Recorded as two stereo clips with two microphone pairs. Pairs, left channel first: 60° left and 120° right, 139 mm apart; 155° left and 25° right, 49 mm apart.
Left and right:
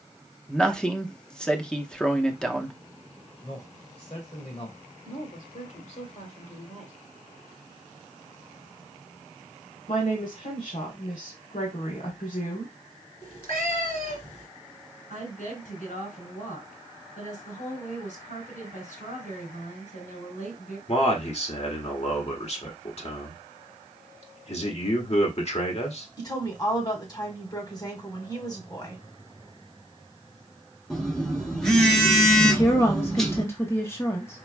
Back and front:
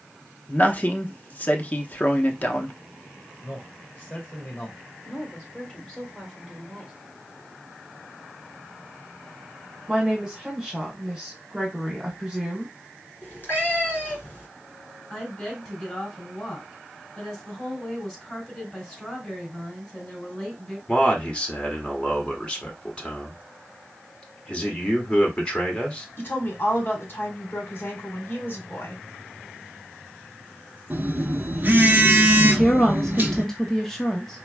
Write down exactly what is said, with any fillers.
"Nothing," said he, throwing it down. "No, certainly not." Nor was Bertram so far from doing that. "My name is Henshaw, Miss Greggory, I presume?" I begged to get off and walk, but as the whole way was carpeted by strawberry vines and there were late vic- "Maud," he said in a low but respectful tone, "is it you who have betrayed us?" He told me all about the time he broke his ankle when he was a boy. The Huron was content with the assurance.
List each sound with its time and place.
0.5 s a man speaking: 140° left, 0.7 m
3.4 s a man speaking: 100° left, 2.5 m
5.0 s a woman speaking: 80° left, 2 m
9.9 s a woman speaking: 60° left, 1.5 m
13.2 s a cat meowing: 105° left, 2 m
15.1 s a woman speaking: 80° left, 3.5 m
20.9 s a man speaking: 90° left, 1.4 m
26.2 s a woman speaking: 120° left, 1.6 m
30.9 s a phone buzzing: 25° right, 0.9 m
32.4 s a woman speaking: 90° left, 0.7 m